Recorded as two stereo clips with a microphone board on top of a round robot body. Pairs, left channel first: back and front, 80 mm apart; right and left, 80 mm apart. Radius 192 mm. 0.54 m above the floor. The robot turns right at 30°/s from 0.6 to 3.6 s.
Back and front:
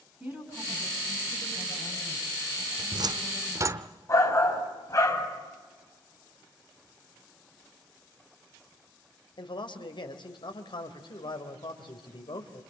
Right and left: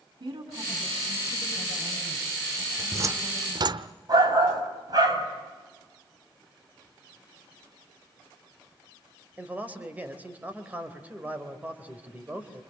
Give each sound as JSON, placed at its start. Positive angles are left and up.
{"t": 0.2, "sound": "a woman speaking", "azimuth_deg": 75, "distance_m": 8.5}
{"t": 2.8, "sound": "a cupboard door", "azimuth_deg": 30, "distance_m": 0.9}
{"t": 4.1, "sound": "a shout", "azimuth_deg": 130, "distance_m": 5.5}
{"t": 9.4, "sound": "a man speaking", "azimuth_deg": 160, "distance_m": 3.5}